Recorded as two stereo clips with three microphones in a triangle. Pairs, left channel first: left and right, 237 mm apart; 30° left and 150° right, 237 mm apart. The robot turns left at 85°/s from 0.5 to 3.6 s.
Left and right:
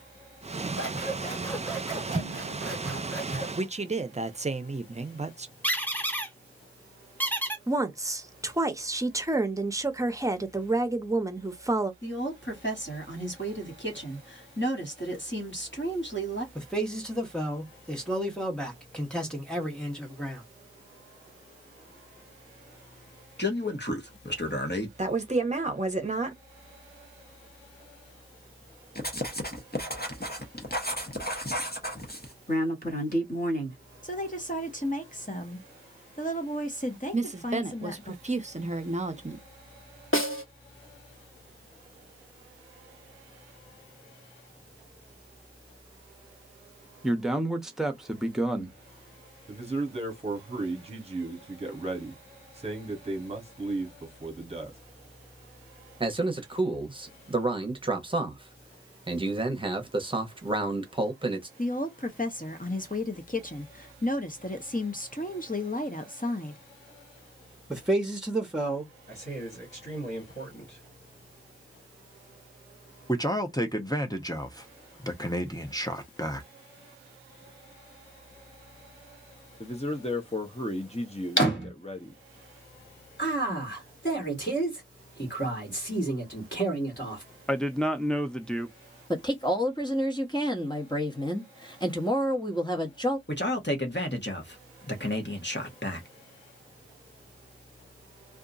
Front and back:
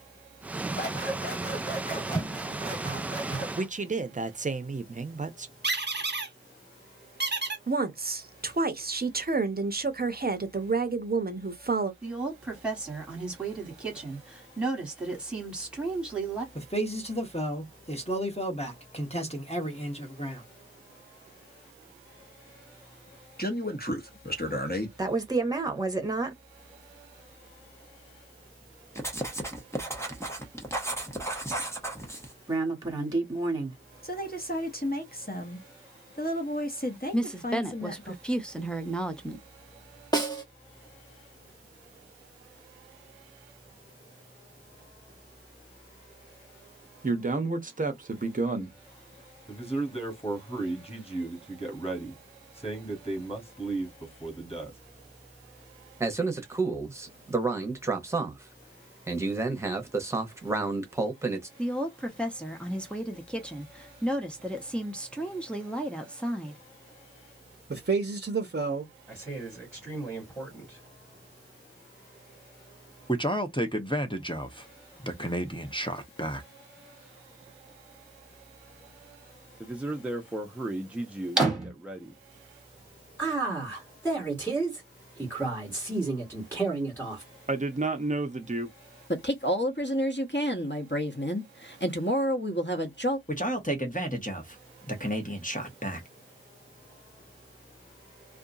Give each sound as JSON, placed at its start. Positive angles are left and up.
{"t": 0.8, "sound": "scissors", "azimuth_deg": 75, "distance_m": 1.1}
{"t": 3.6, "sound": "a man speaking", "azimuth_deg": -120, "distance_m": 0.5}
{"t": 5.6, "sound": "a squeak", "azimuth_deg": 175, "distance_m": 0.7}
{"t": 7.7, "sound": "a woman speaking", "azimuth_deg": -160, "distance_m": 0.6}
{"t": 12.0, "sound": "a woman speaking", "azimuth_deg": 125, "distance_m": 1.5}
{"t": 16.6, "sound": "a man speaking", "azimuth_deg": 5, "distance_m": 0.9}
{"t": 23.4, "sound": "a man speaking", "azimuth_deg": 65, "distance_m": 1.0}
{"t": 25.0, "sound": "a woman speaking", "azimuth_deg": -90, "distance_m": 0.7}
{"t": 28.9, "sound": "writing", "azimuth_deg": 100, "distance_m": 0.8}
{"t": 32.5, "sound": "a woman speaking", "azimuth_deg": 140, "distance_m": 1.3}
{"t": 34.0, "sound": "a woman speaking", "azimuth_deg": 55, "distance_m": 0.8}
{"t": 37.1, "sound": "a woman speaking", "azimuth_deg": -55, "distance_m": 0.6}
{"t": 40.1, "sound": "a snare drum", "azimuth_deg": 100, "distance_m": 1.4}
{"t": 47.0, "sound": "a man speaking", "azimuth_deg": -175, "distance_m": 0.7}
{"t": 49.5, "sound": "a man speaking", "azimuth_deg": -30, "distance_m": 1.2}
{"t": 56.0, "sound": "a man speaking", "azimuth_deg": -90, "distance_m": 0.9}
{"t": 61.6, "sound": "a woman speaking", "azimuth_deg": 115, "distance_m": 0.6}
{"t": 67.7, "sound": "a man speaking", "azimuth_deg": -175, "distance_m": 0.7}
{"t": 69.1, "sound": "a man speaking", "azimuth_deg": 115, "distance_m": 1.8}
{"t": 73.1, "sound": "a man speaking", "azimuth_deg": 50, "distance_m": 0.6}
{"t": 79.6, "sound": "a man speaking", "azimuth_deg": 130, "distance_m": 0.6}
{"t": 81.4, "sound": "a door slam", "azimuth_deg": 125, "distance_m": 1.4}
{"t": 83.2, "sound": "a man speaking", "azimuth_deg": 110, "distance_m": 1.6}
{"t": 87.5, "sound": "a man speaking", "azimuth_deg": 175, "distance_m": 0.5}
{"t": 89.1, "sound": "a woman speaking", "azimuth_deg": 25, "distance_m": 0.8}
{"t": 93.3, "sound": "a man speaking", "azimuth_deg": 75, "distance_m": 0.9}